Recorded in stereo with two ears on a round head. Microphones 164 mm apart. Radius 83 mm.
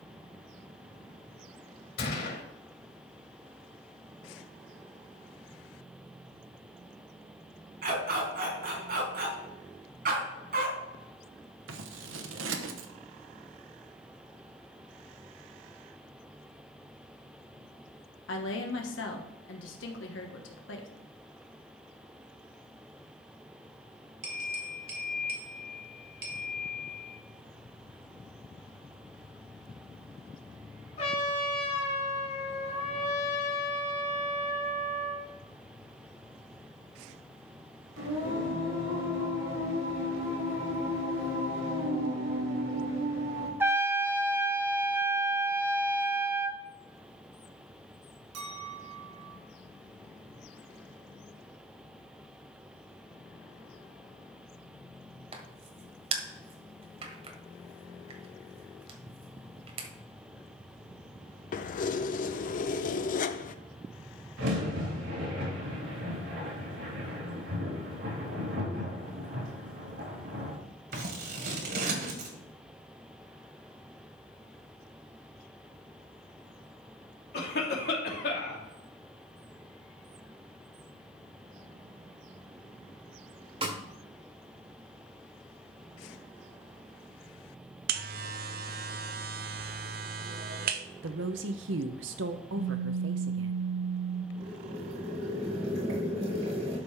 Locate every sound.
2.0 s a gunshot: 55° left (ahead or behind), 4 m
7.8 s a dog barking: 50° right (ahead or behind), 4 m
11.7 s scissors: 80° right, 1.0 m
18.3 s a woman speaking: 70° left (ahead or behind), 1.5 m
24.2 s a bell: 50° right (ahead or behind), 2.5 m
31.0 s a trumpet: 35° left (ahead or behind), 2.5 m
38.0 s singing: 75° right (ahead or behind), 5.5 m
43.6 s a trumpet: 10° right (ahead or behind), 0.6 m
48.3 s a clink: 75° right (ahead or behind), 5.5 m
55.3 s a crack: 35° right (ahead or behind), 1.5 m
61.5 s keys jangling: 45° left (ahead or behind), 0.5 m
64.4 s a crack: 70° right (ahead or behind), 3.5 m
70.9 s scissors: 55° right (ahead or behind), 1.9 m
77.3 s a cough: 55° left (ahead or behind), 3 m
83.6 s a snare drum: 30° right (ahead or behind), 1.5 m
87.9 s a buzzer: 50° right (ahead or behind), 0.6 m
91.0 s a woman speaking: 70° right (ahead or behind), 0.6 m
92.5 s a pop: 90° right, 1.3 m
94.3 s boiling: 70° right (ahead or behind), 4.5 m